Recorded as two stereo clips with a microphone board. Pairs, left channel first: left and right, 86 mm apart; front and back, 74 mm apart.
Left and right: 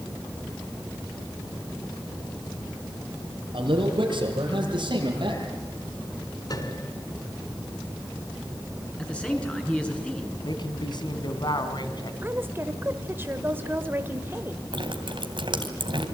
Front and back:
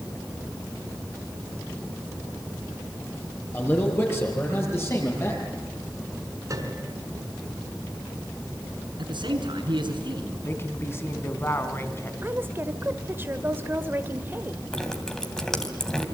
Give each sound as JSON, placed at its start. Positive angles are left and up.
{"t": 3.5, "sound": "a man speaking", "azimuth_deg": -60, "distance_m": 6.5}
{"t": 6.5, "sound": "a piano", "azimuth_deg": 135, "distance_m": 3.5}
{"t": 9.0, "sound": "a man speaking", "azimuth_deg": 170, "distance_m": 6.0}
{"t": 10.4, "sound": "a woman speaking", "azimuth_deg": 55, "distance_m": 3.0}
{"t": 12.2, "sound": "a woman speaking", "azimuth_deg": -140, "distance_m": 1.4}
{"t": 14.7, "sound": "dripping", "azimuth_deg": -80, "distance_m": 2.5}